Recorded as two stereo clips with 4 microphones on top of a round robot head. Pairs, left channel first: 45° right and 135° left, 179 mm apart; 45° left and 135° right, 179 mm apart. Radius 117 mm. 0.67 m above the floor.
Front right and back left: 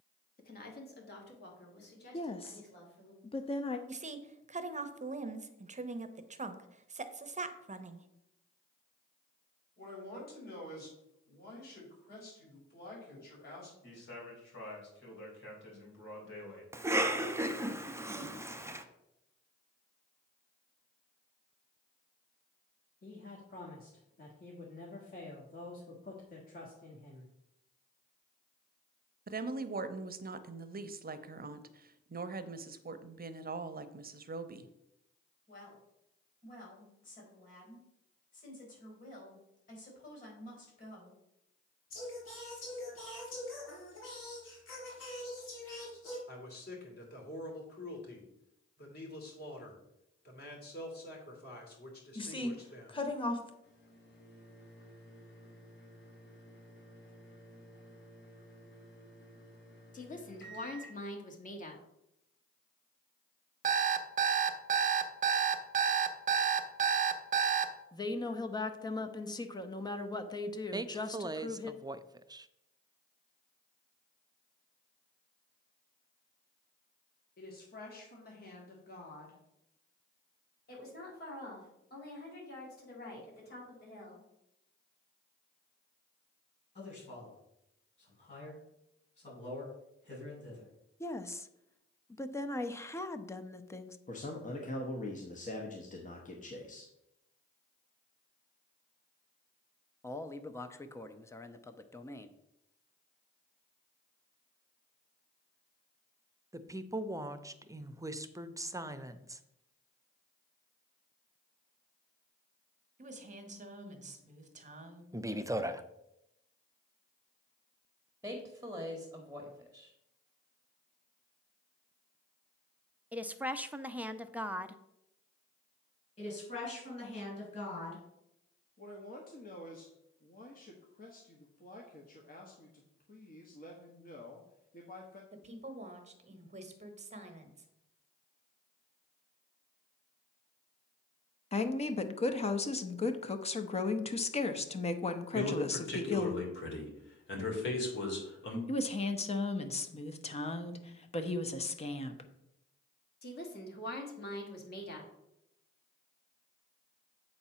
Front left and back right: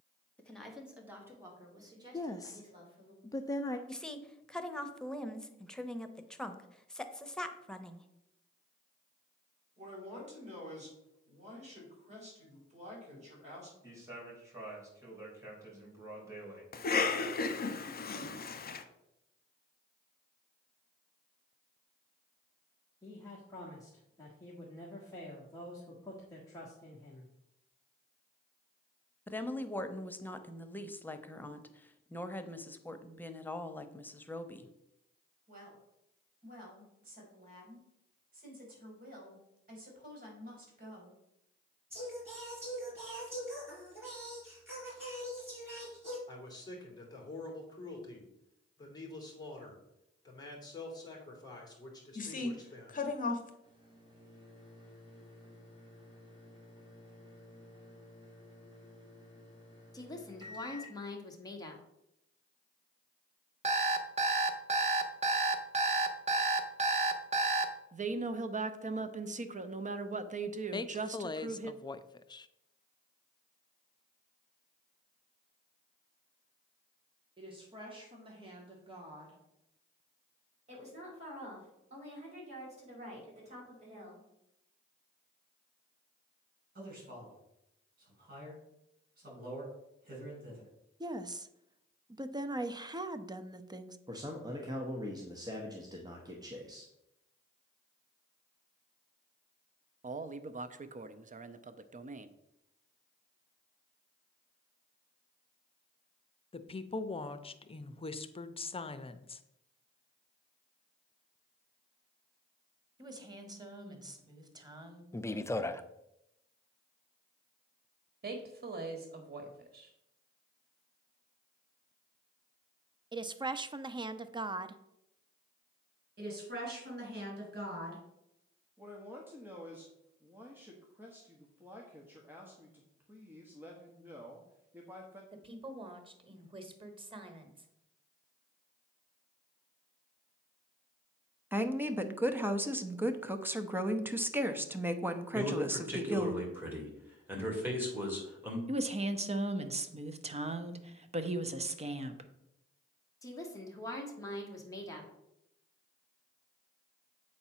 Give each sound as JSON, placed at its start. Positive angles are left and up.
{"t": 0.4, "sound": "a woman speaking", "azimuth_deg": -35, "distance_m": 1.6}
{"t": 2.1, "sound": "a woman speaking", "azimuth_deg": -10, "distance_m": 0.6}
{"t": 3.9, "sound": "a woman speaking", "azimuth_deg": 130, "distance_m": 0.8}
{"t": 9.8, "sound": "a man speaking", "azimuth_deg": -80, "distance_m": 4.5}
{"t": 13.8, "sound": "a man speaking", "azimuth_deg": -60, "distance_m": 4.0}
{"t": 16.7, "sound": "a cough", "azimuth_deg": 60, "distance_m": 0.9}
{"t": 23.0, "sound": "a man speaking", "azimuth_deg": -25, "distance_m": 1.6}
{"t": 29.3, "sound": "a woman speaking", "azimuth_deg": 125, "distance_m": 0.7}
{"t": 35.5, "sound": "a woman speaking", "azimuth_deg": -95, "distance_m": 4.0}
{"t": 41.9, "sound": "singing", "azimuth_deg": -55, "distance_m": 4.5}
{"t": 46.3, "sound": "a man speaking", "azimuth_deg": -20, "distance_m": 3.0}
{"t": 52.1, "sound": "a woman speaking", "azimuth_deg": 10, "distance_m": 1.5}
{"t": 53.6, "sound": "a microwave", "azimuth_deg": -70, "distance_m": 2.0}
{"t": 59.9, "sound": "a woman speaking", "azimuth_deg": -15, "distance_m": 1.4}
{"t": 63.6, "sound": "an alarm clock", "azimuth_deg": 175, "distance_m": 0.8}
{"t": 67.9, "sound": "a woman speaking", "azimuth_deg": -105, "distance_m": 0.8}
{"t": 70.7, "sound": "a woman speaking", "azimuth_deg": 85, "distance_m": 0.5}
{"t": 77.4, "sound": "a woman speaking", "azimuth_deg": -75, "distance_m": 1.5}
{"t": 80.7, "sound": "a woman speaking", "azimuth_deg": -80, "distance_m": 4.5}
{"t": 86.8, "sound": "a man speaking", "azimuth_deg": -95, "distance_m": 4.5}
{"t": 91.0, "sound": "a woman speaking", "azimuth_deg": -105, "distance_m": 0.6}
{"t": 94.1, "sound": "a man speaking", "azimuth_deg": -70, "distance_m": 1.1}
{"t": 100.0, "sound": "a man speaking", "azimuth_deg": -115, "distance_m": 0.6}
{"t": 106.5, "sound": "a woman speaking", "azimuth_deg": 75, "distance_m": 0.7}
{"t": 113.0, "sound": "a woman speaking", "azimuth_deg": 165, "distance_m": 1.4}
{"t": 115.1, "sound": "a man speaking", "azimuth_deg": 95, "distance_m": 0.6}
{"t": 118.2, "sound": "a woman speaking", "azimuth_deg": -150, "distance_m": 1.4}
{"t": 123.1, "sound": "a woman speaking", "azimuth_deg": -155, "distance_m": 0.5}
{"t": 126.2, "sound": "a woman speaking", "azimuth_deg": -100, "distance_m": 4.0}
{"t": 128.8, "sound": "a man speaking", "azimuth_deg": -55, "distance_m": 1.3}
{"t": 135.3, "sound": "a woman speaking", "azimuth_deg": 175, "distance_m": 1.3}
{"t": 141.5, "sound": "a woman speaking", "azimuth_deg": -65, "distance_m": 0.8}
{"t": 145.3, "sound": "a man speaking", "azimuth_deg": -55, "distance_m": 2.5}
{"t": 148.7, "sound": "a woman speaking", "azimuth_deg": -90, "distance_m": 0.9}
{"t": 153.2, "sound": "a woman speaking", "azimuth_deg": -25, "distance_m": 1.9}